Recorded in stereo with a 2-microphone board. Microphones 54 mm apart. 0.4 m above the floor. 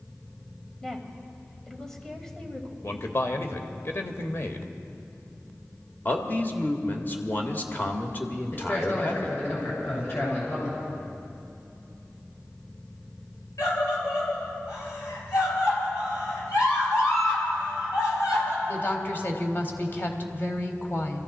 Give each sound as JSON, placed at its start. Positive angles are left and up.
{"t": 0.8, "sound": "a woman speaking", "side_deg": 10, "distance_m": 2.5}
{"t": 2.8, "sound": "a man speaking", "side_deg": 50, "distance_m": 1.2}
{"t": 6.0, "sound": "a man speaking", "side_deg": 35, "distance_m": 1.6}
{"t": 8.5, "sound": "a man speaking", "side_deg": 50, "distance_m": 6.0}
{"t": 13.6, "sound": "a scream", "side_deg": 75, "distance_m": 7.5}
{"t": 18.7, "sound": "a woman speaking", "side_deg": 40, "distance_m": 1.8}